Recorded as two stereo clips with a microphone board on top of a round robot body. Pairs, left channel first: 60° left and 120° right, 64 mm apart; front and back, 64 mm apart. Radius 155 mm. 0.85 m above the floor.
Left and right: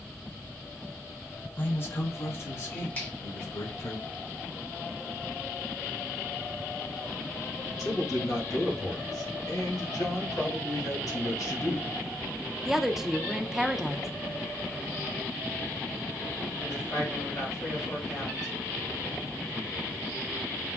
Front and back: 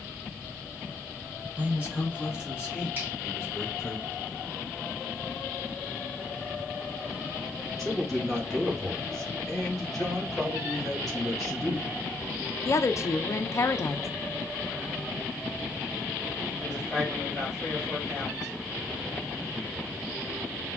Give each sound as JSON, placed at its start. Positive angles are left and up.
{"t": 1.6, "sound": "a man speaking", "azimuth_deg": 120, "distance_m": 0.8}
{"t": 3.0, "sound": "a finger snap", "azimuth_deg": 120, "distance_m": 1.6}
{"t": 7.8, "sound": "a man speaking", "azimuth_deg": 85, "distance_m": 2.0}
{"t": 12.7, "sound": "a woman speaking", "azimuth_deg": -35, "distance_m": 0.5}
{"t": 16.6, "sound": "a man speaking", "azimuth_deg": 95, "distance_m": 2.5}